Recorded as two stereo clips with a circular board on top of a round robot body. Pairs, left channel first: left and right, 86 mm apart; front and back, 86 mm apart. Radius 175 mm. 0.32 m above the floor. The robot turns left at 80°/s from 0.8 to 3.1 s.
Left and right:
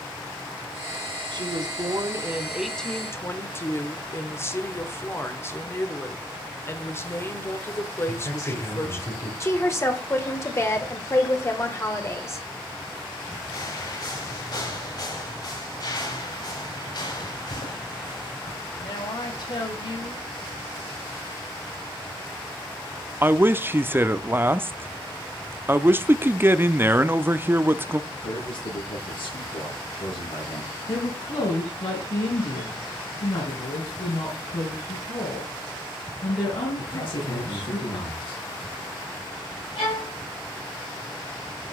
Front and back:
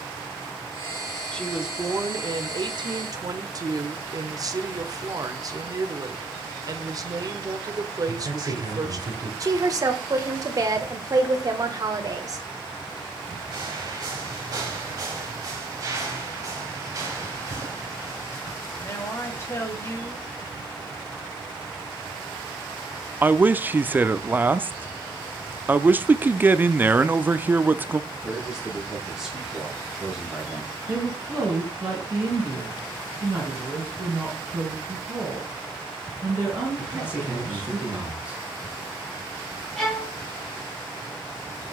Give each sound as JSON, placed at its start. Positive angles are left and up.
{"t": 1.3, "sound": "a woman speaking", "azimuth_deg": -70, "distance_m": 1.8}
{"t": 8.1, "sound": "a man speaking", "azimuth_deg": 135, "distance_m": 4.0}
{"t": 9.4, "sound": "a woman speaking", "azimuth_deg": 140, "distance_m": 2.5}
{"t": 13.5, "sound": "footsteps", "azimuth_deg": 135, "distance_m": 5.0}
{"t": 18.8, "sound": "a woman speaking", "azimuth_deg": 60, "distance_m": 3.0}
{"t": 23.2, "sound": "a man speaking", "azimuth_deg": -130, "distance_m": 0.9}
{"t": 28.1, "sound": "a man speaking", "azimuth_deg": 95, "distance_m": 7.0}
{"t": 30.9, "sound": "a woman speaking", "azimuth_deg": 110, "distance_m": 5.5}
{"t": 36.8, "sound": "a man speaking", "azimuth_deg": 110, "distance_m": 6.5}
{"t": 39.8, "sound": "a violin", "azimuth_deg": 85, "distance_m": 5.0}